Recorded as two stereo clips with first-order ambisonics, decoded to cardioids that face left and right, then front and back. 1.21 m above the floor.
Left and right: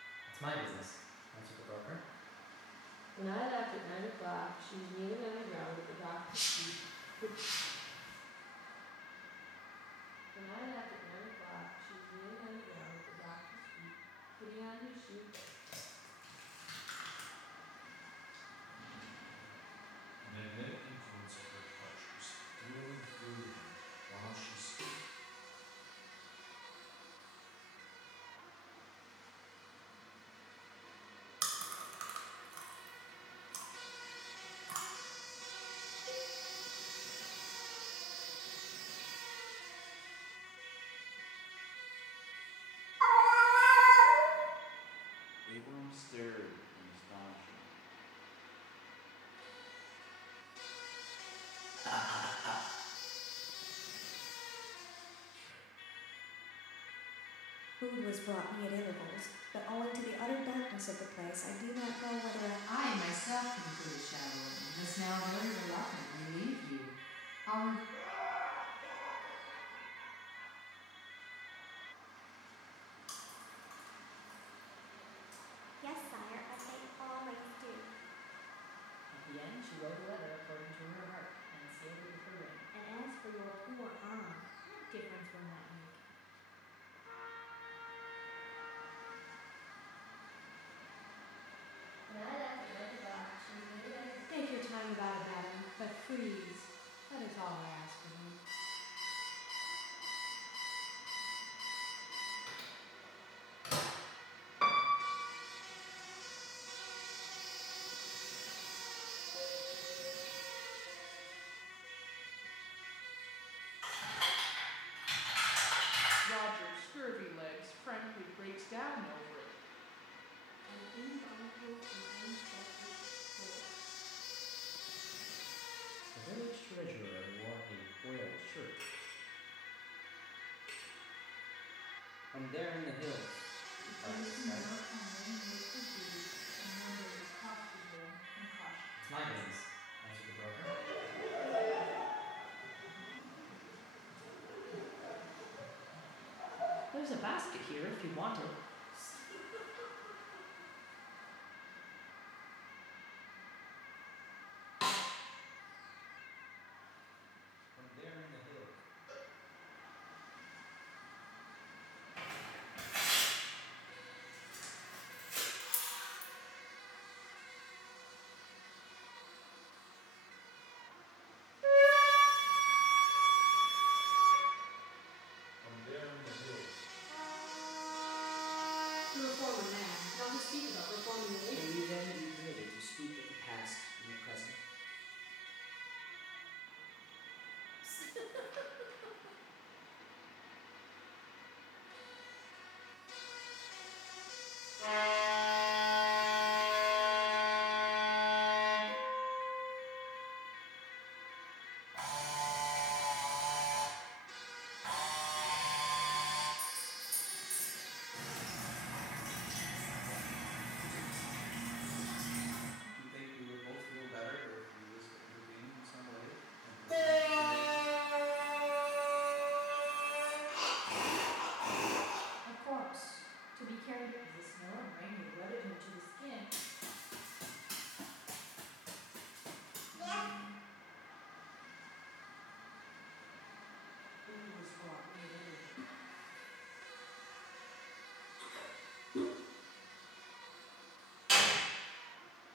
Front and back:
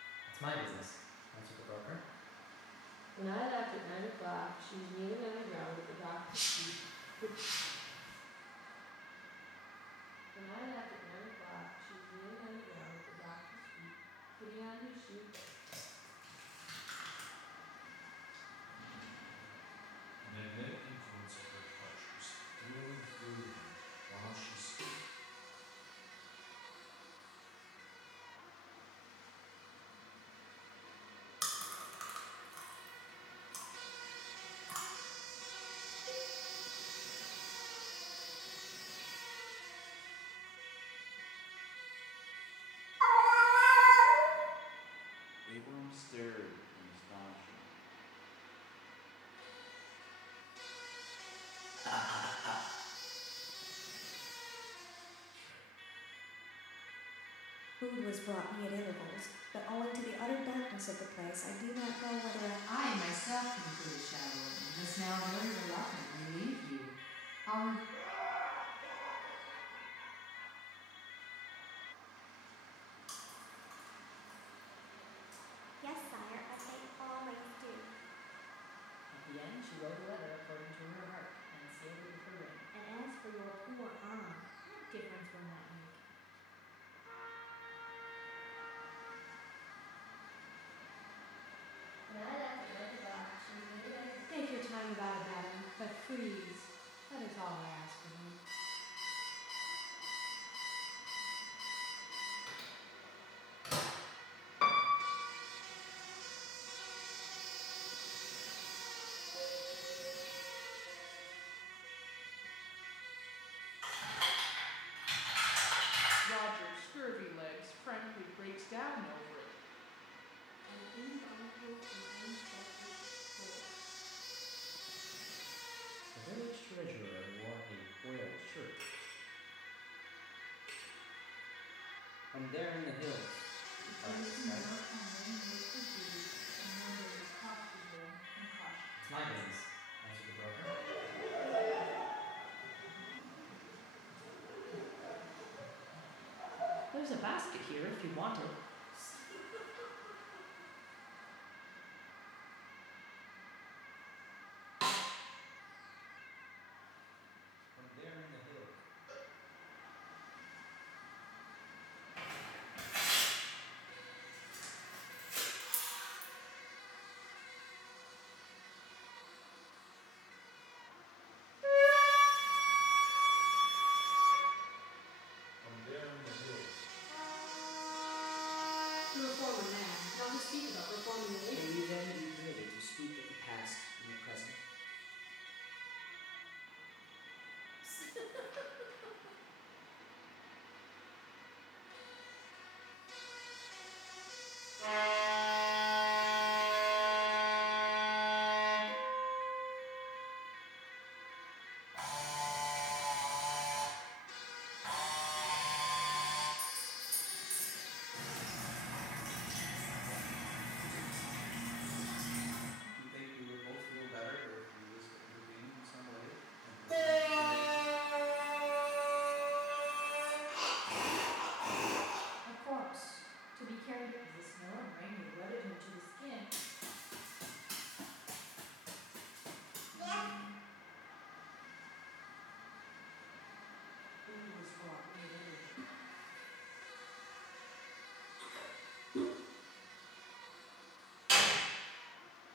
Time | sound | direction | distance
0.3 | a man speaking | straight ahead | 0.9 m
3.2 | a woman speaking | 155° right | 1.6 m
6.3 | a whoosh | 145° left | 1.9 m
10.3 | a woman speaking | 135° left | 1.1 m
15.3 | tearing paper | 110° left | 0.8 m
18.6 | a drawer | 170° left | 1.9 m
20.2 | a man speaking | 175° left | 1.7 m
24.8 | a snare drum | 150° right | 1.2 m
31.4 | chewing | 105° right | 0.6 m
36.1 | a cowbell | 145° right | 1.1 m
43.0 | a scream | 135° right | 0.8 m
45.5 | a man speaking | 50° left | 0.7 m
51.8 | laughter | 140° right | 1.8 m
55.3 | whispering | 165° left | 0.5 m
57.8 | a woman speaking | 55° left | 0.5 m
62.7 | a woman speaking | 70° left | 1.2 m
67.9 | laughter | 155° left | 0.9 m
73.1 | chewing | 105° left | 1.5 m
75.8 | a woman speaking | 140° right | 0.6 m
79.1 | a man speaking | 40° right | 0.6 m
82.7 | a woman speaking | 135° left | 0.8 m
87.0 | a trumpet | 150° right | 1.8 m
92.1 | a woman speaking | 145° right | 1.4 m
94.3 | a woman speaking | 95° left | 0.6 m
98.5 | an alarm clock | 75° left | 1.3 m
102.5 | a microwave | 85° left | 1.7 m
104.6 | a piano | 5° left | 0.6 m
109.3 | a bell | 160° right | 0.7 m
113.8 | typing on a keyboard | 175° left | 1.7 m
116.2 | a woman speaking | 15° left | 0.5 m
120.7 | a woman speaking | 125° right | 1.2 m
126.2 | a man speaking | 130° left | 0.7 m
128.8 | cutlery clinking | 150° left | 0.8 m
132.3 | a man speaking | 20° left | 0.6 m
133.9 | a woman speaking | 155° left | 1.3 m
139.0 | a man speaking | 145° right | 1.7 m
140.6 | laughter | 125° left | 1.4 m
146.9 | a woman speaking | straight behind | 0.6 m
148.9 | a giggle | 150° right | 1.8 m
154.8 | a snare drum | 150° left | 0.5 m
157.8 | a man speaking | 155° left | 0.8 m
159.1 | a cowbell | 160° left | 1.9 m
162.2 | tearing paper | 150° right | 1.5 m
165.6 | a camera shutter | 120° left | 0.6 m
171.6 | a flute | 105° right | 0.6 m
175.6 | a man speaking | 160° left | 2.0 m
177.1 | a trumpet | 30° right | 0.5 m
179.1 | a woman speaking | 5° left | 0.6 m
181.5 | a man speaking | 5° left | 0.7 m
187.8 | a giggle | 105° right | 0.6 m
194.8 | a violin | 130° left | 1.6 m
198.9 | a guitar | 175° right | 1.4 m
201.9 | a camera shutter | 120° right | 1.1 m
206.6 | keys jangling | 170° right | 1.9 m
208.1 | dripping | 170° right | 1.3 m
212.8 | a man speaking | 145° right | 1.4 m
216.9 | a shout | 150° right | 1.8 m
220.5 | breathing | 70° left | 1.1 m
222.4 | a woman speaking | 115° right | 0.8 m
224.2 | a woman speaking | 160° right | 1.8 m
226.5 | running footsteps | 140° left | 1.4 m
229.9 | a child speaking | straight behind | 1.0 m
234.2 | a woman speaking | 170° left | 1.9 m
235.8 | a toilet flushing | 115° left | 1.4 m
241.3 | a door slam | 170° right | 1.6 m